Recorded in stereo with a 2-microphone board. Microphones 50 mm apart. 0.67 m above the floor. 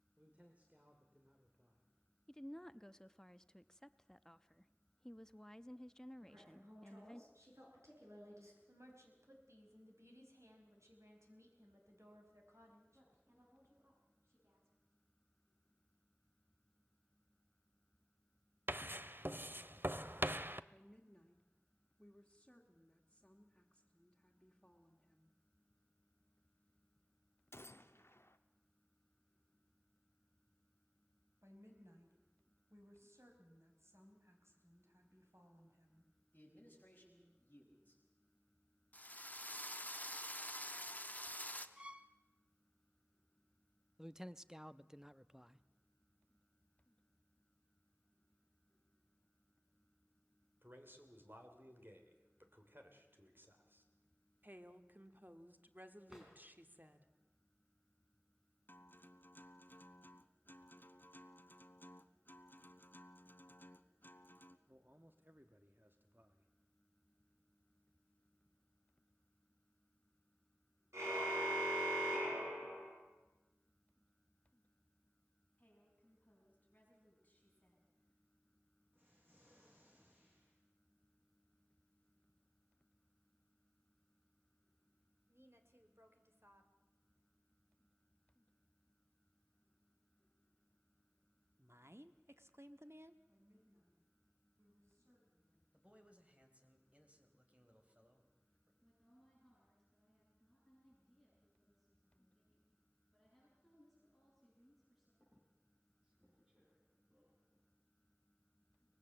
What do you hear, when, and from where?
0.2 s a man speaking: 25° right (ahead or behind), 2 m
2.3 s a woman speaking: 15° left (ahead or behind), 0.6 m
6.2 s a woman speaking: 80° right, 7.5 m
8.7 s a woman speaking: 75° right (ahead or behind), 4.5 m
12.9 s a woman speaking: 65° right (ahead or behind), 6.5 m
18.7 s writing: 45° right (ahead or behind), 0.5 m
20.7 s a woman speaking: 15° left (ahead or behind), 1.7 m
27.5 s a gunshot: 60° left (ahead or behind), 0.9 m
31.4 s a woman speaking: 70° right (ahead or behind), 4 m
36.3 s a man speaking: 35° left (ahead or behind), 5.5 m
38.9 s a drill: 35° left (ahead or behind), 1.0 m
41.8 s a violin: 20° right (ahead or behind), 1.0 m
44.0 s a man speaking: 10° right (ahead or behind), 0.6 m
50.6 s a man speaking: 45° right (ahead or behind), 3 m
54.4 s a woman speaking: 40° right (ahead or behind), 1.3 m
56.1 s a drawer: 10° right (ahead or behind), 4.5 m
58.7 s a guitar: 40° left (ahead or behind), 0.8 m
64.7 s a man speaking: 45° right (ahead or behind), 1.0 m
70.9 s a car horn: 75° right (ahead or behind), 6.5 m
75.6 s a woman speaking: 35° left (ahead or behind), 5.5 m
78.9 s an explosion: 45° right (ahead or behind), 6.5 m
85.3 s a woman speaking: 55° right (ahead or behind), 2.5 m
91.6 s a woman speaking: 65° right (ahead or behind), 1.0 m
93.3 s a woman speaking: 80° right, 6 m
95.7 s a man speaking: 25° right (ahead or behind), 3 m
98.8 s a woman speaking: 5° left (ahead or behind), 8.5 m
105.2 s a squeak: 20° right (ahead or behind), 9.5 m